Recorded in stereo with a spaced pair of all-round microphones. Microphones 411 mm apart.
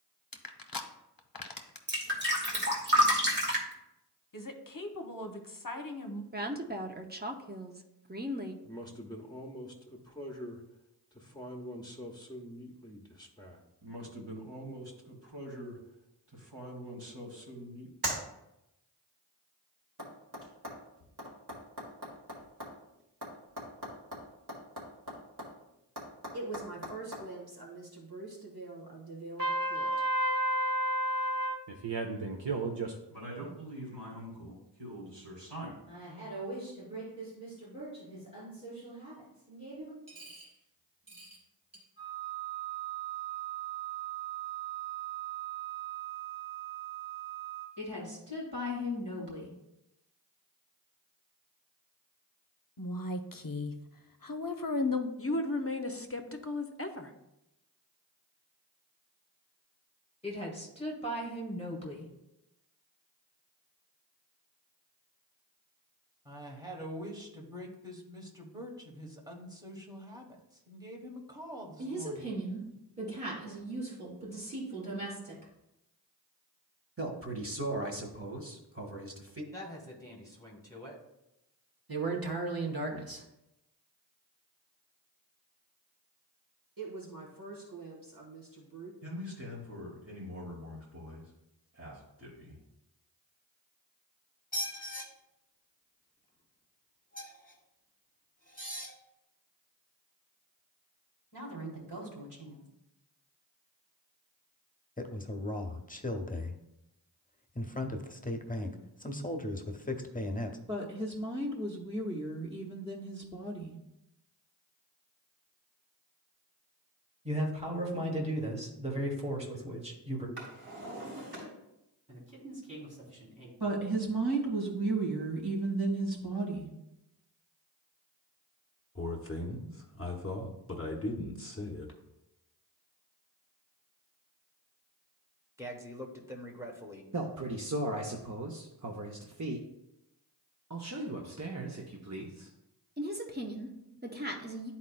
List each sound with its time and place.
0.3 s crushing: 55° left (ahead or behind), 0.7 m
1.9 s dripping: 25° right (ahead or behind), 1.5 m
4.3 s a woman speaking: 50° left (ahead or behind), 0.7 m
6.3 s a woman speaking: 25° right (ahead or behind), 0.7 m
8.6 s a man speaking: 10° left (ahead or behind), 0.7 m
13.8 s a man speaking: 75° right (ahead or behind), 1.5 m
18.0 s a clap: 60° right (ahead or behind), 1.6 m
20.0 s tapping: 65° right (ahead or behind), 1.7 m
26.3 s a woman speaking: 65° right (ahead or behind), 1.3 m
29.4 s a trumpet: 55° right (ahead or behind), 0.7 m
31.7 s a man speaking: 80° right, 0.6 m
33.1 s a man speaking: 80° right, 2 m
35.9 s a woman speaking: 15° right (ahead or behind), 3.5 m
40.1 s a dropped coin: 40° right (ahead or behind), 3.5 m
42.0 s a flute: 60° right (ahead or behind), 2.5 m
47.8 s a woman speaking: 80° right, 3 m
52.8 s a woman speaking: 55° left (ahead or behind), 0.6 m
55.2 s a woman speaking: 35° left (ahead or behind), 0.6 m
60.2 s a woman speaking: 15° left (ahead or behind), 1.8 m
66.2 s a woman speaking: 10° right (ahead or behind), 1.3 m
71.8 s a woman speaking: 15° right (ahead or behind), 3.5 m
77.0 s a man speaking: 35° right (ahead or behind), 1.3 m
79.5 s a woman speaking: 10° left (ahead or behind), 2.0 m
81.9 s a man speaking: 60° right (ahead or behind), 1.3 m
86.8 s a woman speaking: 50° right (ahead or behind), 1.3 m
89.0 s a man speaking: 35° right (ahead or behind), 3 m
94.5 s a squeak: 20° left (ahead or behind), 1.2 m
101.3 s a woman speaking: 70° right (ahead or behind), 2 m
105.0 s a man speaking: 20° left (ahead or behind), 0.7 m
110.7 s a woman speaking: 15° right (ahead or behind), 0.9 m
117.2 s a man speaking: 15° right (ahead or behind), 1.4 m
120.4 s a drawer: 55° right (ahead or behind), 3.5 m
122.1 s a man speaking: 15° right (ahead or behind), 3 m
123.6 s a woman speaking: 65° right (ahead or behind), 1.8 m
128.9 s a man speaking: 30° left (ahead or behind), 1.0 m
135.6 s a man speaking: 5° right (ahead or behind), 1.0 m
137.1 s a man speaking: 45° right (ahead or behind), 0.6 m
140.7 s a man speaking: 40° right (ahead or behind), 0.7 m
143.0 s a woman speaking: 25° right (ahead or behind), 0.7 m